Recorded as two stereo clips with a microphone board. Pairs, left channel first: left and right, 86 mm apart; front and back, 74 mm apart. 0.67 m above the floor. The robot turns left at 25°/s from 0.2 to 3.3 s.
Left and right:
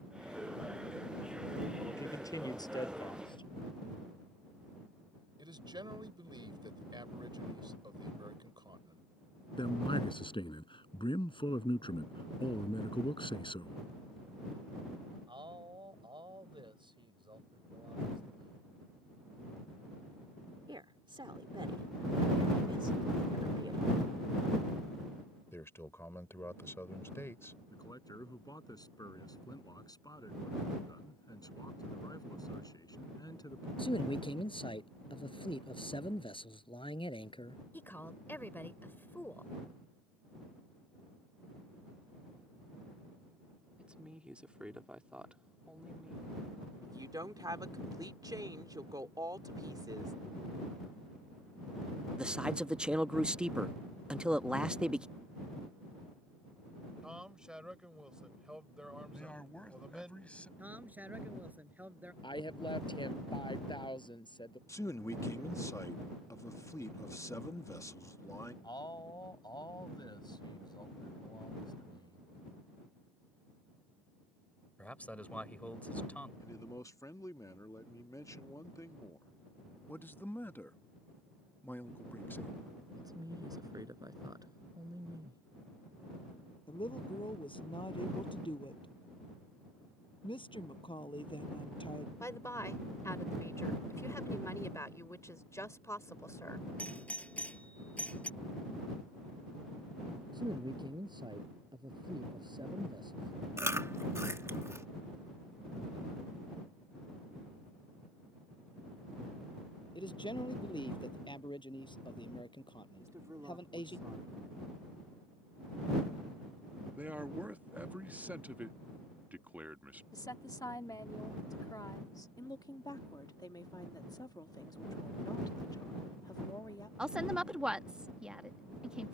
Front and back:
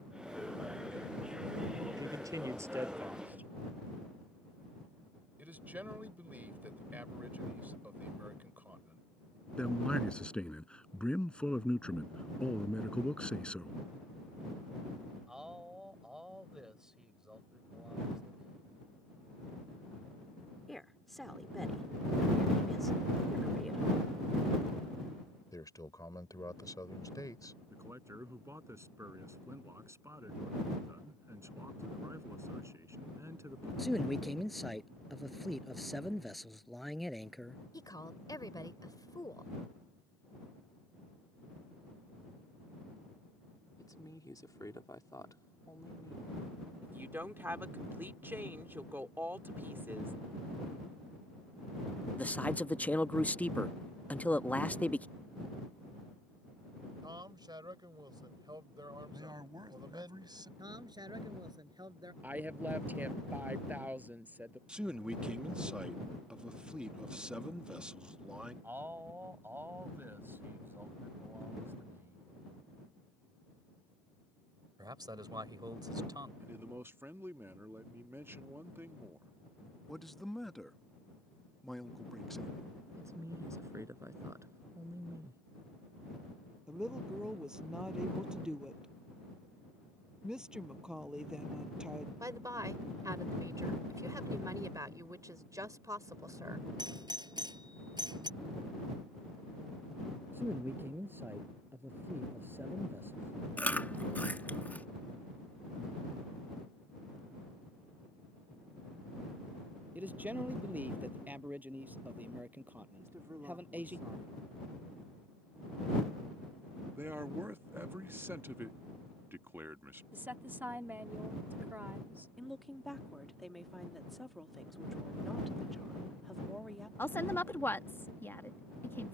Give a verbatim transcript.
He continued steadfast. It is generally believed that the Aborigines of the American continent them mighty sustaining, brim full of nutriment. All medical books say so. All, all this he exulted wisely. Here, Sally, Betty. Yes, here for you. They're still common throughout the southern states. The collector who bought this spurious flintlock spotted what had been done and swapped to the Rifle Association and to the... Soon we came in sight of a fleet of seven vessels lying at anchor. He called everybody a fool. It's me he's afraid of, I thought. Only me. If you don't have a complete change, you'll go all to pieces. The sides of the channel grew steeper, until at last they became... Tom, Shadrach, and Wilson held their arms they up. They are worth well, the every... Tom, Shadrach, and Wilson held their... I have left him five thousand, said the... Soon we came in sight of a fleet of seven vessels lying... All, all this, he exulted, belongs to me. Perhaps that is why he holds his tongue. And in the most friendly manner, let me mention one thing more. What is the matter? My uncle breaks in. It's me he's afraid of, I thought. Only me. The little girl was not able to do it. Mister Macaulay then untied... By the by, added the Major, if you have any money about you, which is just possible, sir. Soon we came in sight of a fleet of seven vessels. It is generally believed that the Aborigines of the American continent have an Asian... They are worth every cent of it, declared Mister To set the sign manual to crimes. In looking backward, they may find that several things which were not the charm have more reality. I'll send them up at once, he added, and came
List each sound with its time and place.
2.0 s a man speaking: 145° left; by 3.5 s 110° left
5.4 s a man speaking: 115° right
9.6 s a man speaking: 75° left
15.3 s a man speaking: 100° right
20.7 s a woman speaking: 90° right
25.5 s a man speaking: 30° left
27.7 s a man speaking: 130° left
33.8 s a man speaking: 90° left
37.7 s a woman speaking: 25° left
43.8 s a woman speaking: 15° right
46.8 s a woman speaking: 120° right
52.2 s a man speaking: 30° right
57.0 s a man speaking: 170° right
59.1 s a man speaking: 165° left
60.6 s a man speaking: 160° right
62.2 s a woman speaking: 115° left
64.7 s a man speaking: 110° left
68.6 s a man speaking: 120° left
74.8 s a man speaking: 160° left
76.4 s a man speaking: 130° left
79.9 s a man speaking: 80° left
83.0 s a woman speaking: 135° right
86.7 s a woman speaking: 100° left
92.2 s a woman speaking: 145° left
96.8 s a doorbell: 165° left
100.3 s a man speaking: 120° right
103.6 s chewing: 55° right
110.0 s a man speaking: 110° left
113.0 s a man speaking: 135° right
116.9 s a man speaking: 145° right
120.1 s a woman speaking: 120° left
122.4 s a woman speaking: 85° left
127.0 s a woman speaking: 20° right